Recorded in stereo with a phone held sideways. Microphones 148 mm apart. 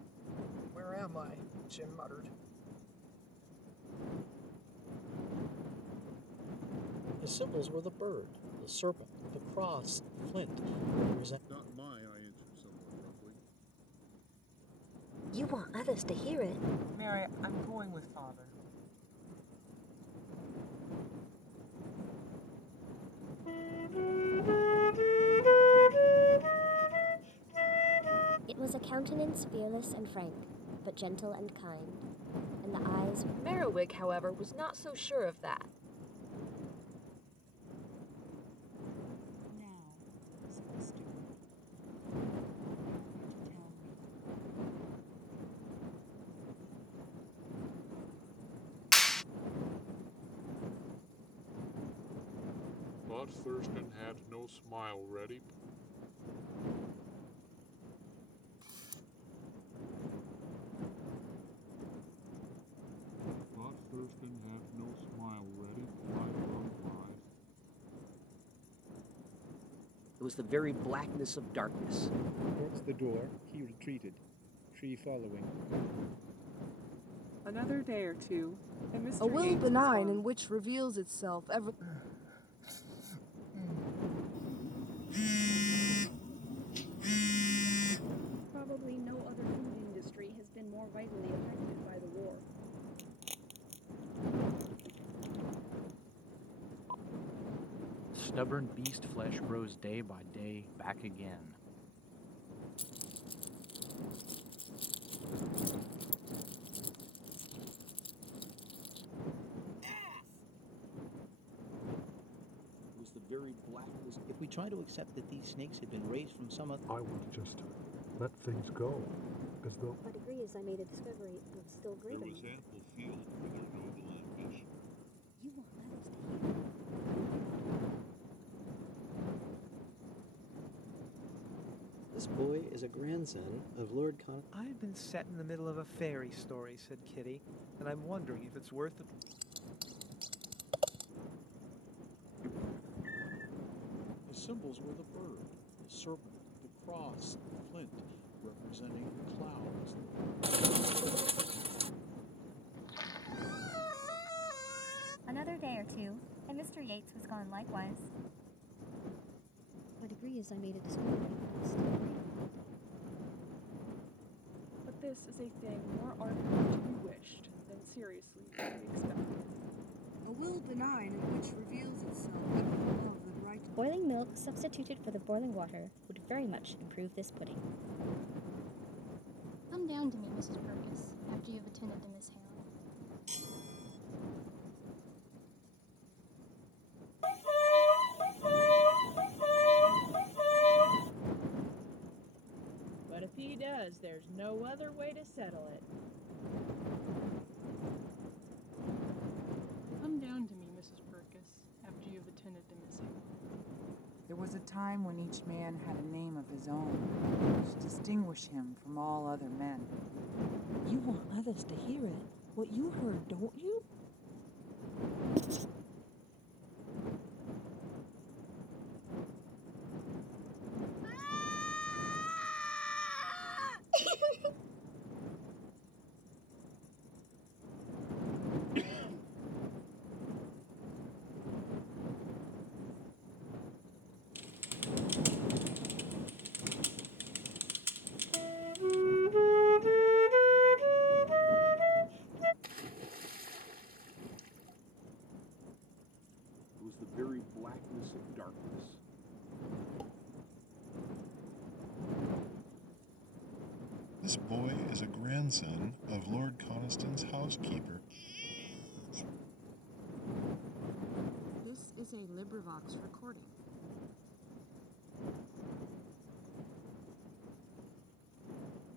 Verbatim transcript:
Where am I? Jim muttered. The symbols were the bird, the serpent, the cross, the flint. Represent- Not mine, I answered somewhat roughly. You want others to hear it. Mary, I'm going with Father. It was a countenance fearless and frank, but gentle and kind, and the eyes... Merriwig, however, was not so sure of that. Now, said the steward, to tell me. But Thurston had no smile ready. Thurston had no smile ready to hide from eyes. It was the very blackness of darkness. Towards the door, he retreated, tree following. Another day or two, and Mister A will Yates benign in which reveals itself ever... Probably no other food industry has been more vitally affected by the war. Stubborn beast flesh grows day by day back again. It was the very blackness. If we try to accept that these snakes had been raised from some other... I would just let things go, as though... What degree is I made a discovery of still greater? There was ample field for their noble ambition. You want others to hear. This boy is a grandson of Lord Con... I've been set in the middle of a fairy story, said Kitty, and I'm wondering if it's worth it. The symbols were the bird, the serpent, the cross, the flint, representing the clouds. Another day or two, and Mister Yates was gone likewise. What degree is I made a discovery? But this is a thing more ardently to be wished than seriously to be expected. A will benign in which reveals itself every love that right. Boiling milk substituted for the boiling water would very much improve this pudding. Come down to me, Missus Purkis, after you've attended to Miss Hale. But if he does, there's no other way to settle it. Come down to me, Missus Purkis, after you've attended to Miss Hale. There was a time when each man had a name of his own, which distinguished him from all other men. You want others to hear it, what you heard, don't you? This boy is a grandson of Lord Coniston's housekeeper. This is a LibriVox recording.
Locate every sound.
0.7 s a woman speaking: 5° right (ahead or behind)
7.2 s a man speaking: 45° right (ahead or behind)
11.5 s a man speaking: 35° right (ahead or behind)
15.3 s a woman speaking: 5° left (ahead or behind)
16.9 s a woman speaking: 25° right (ahead or behind)
23.5 s a flute: 55° left (ahead or behind)
28.5 s a woman speaking: 35° right (ahead or behind)
33.4 s a woman speaking: 5° right (ahead or behind)
39.5 s a woman speaking: 55° right (ahead or behind)
48.9 s a clap: 5° left (ahead or behind)
53.1 s a man speaking: centre (ahead or behind)
58.6 s a camera shutter: 30° right (ahead or behind)
63.5 s a man speaking: 50° right (ahead or behind)
70.2 s a man speaking: 5° right (ahead or behind)
72.6 s a man speaking: 80° right
77.5 s a woman speaking: 15° right (ahead or behind)
79.2 s a woman speaking: 30° right (ahead or behind)
81.8 s crying: 25° right (ahead or behind)
84.3 s a phone buzzing: 60° left (ahead or behind)
88.5 s a woman speaking: 75° right (ahead or behind)
93.0 s a crack: 45° right (ahead or behind)
98.1 s a man speaking: 10° left (ahead or behind)
102.8 s keys jangling: 40° left (ahead or behind)
109.7 s a shout: 50° right (ahead or behind)
113.0 s a man speaking: 40° right (ahead or behind)
114.3 s a man speaking: 45° right (ahead or behind)
116.9 s a man speaking: 15° left (ahead or behind)
120.0 s a woman speaking: 15° right (ahead or behind)
122.1 s a man speaking: 60° right (ahead or behind)
125.4 s a woman speaking: 60° right (ahead or behind)
132.1 s a man speaking: 65° right (ahead or behind)
134.5 s a man speaking: centre (ahead or behind)
139.2 s scissors: 35° right (ahead or behind)
142.4 s a cat meowing: 15° right (ahead or behind)
144.3 s a man speaking: 45° left (ahead or behind)
150.4 s a bird: 40° right (ahead or behind)
152.7 s a squeak: 25° left (ahead or behind)
155.3 s a woman speaking: 15° right (ahead or behind)
160.0 s a woman speaking: 55° left (ahead or behind)
164.9 s a woman speaking: 15° right (ahead or behind)
168.5 s a pop: 10° left (ahead or behind)
170.2 s a woman speaking: 85° right
173.8 s a woman speaking: 50° right (ahead or behind)
179.7 s a woman speaking: 25° right (ahead or behind)
183.3 s a chime: 55° right (ahead or behind)
187.2 s a violin: 45° left (ahead or behind)
193.1 s a woman speaking: 50° right (ahead or behind)
200.0 s a woman speaking: 10° right (ahead or behind)
204.3 s a woman speaking: 20° right (ahead or behind)
210.9 s a woman speaking: 40° left (ahead or behind)
215.4 s writing: 50° right (ahead or behind)
221.0 s a shout: 10° left (ahead or behind)
223.9 s a giggle: 65° right (ahead or behind)
228.8 s a cough: 60° right (ahead or behind)
234.3 s typing on a keyboard: 15° right (ahead or behind)
238.3 s a flute: 50° right (ahead or behind)
242.6 s a splash: 80° right
246.8 s a man speaking: 15° right (ahead or behind)
250.0 s dishes clattering: 10° right (ahead or behind)
254.2 s a man speaking: 65° right (ahead or behind)
258.1 s a baby crying: 65° right (ahead or behind)
261.6 s a woman speaking: 30° right (ahead or behind)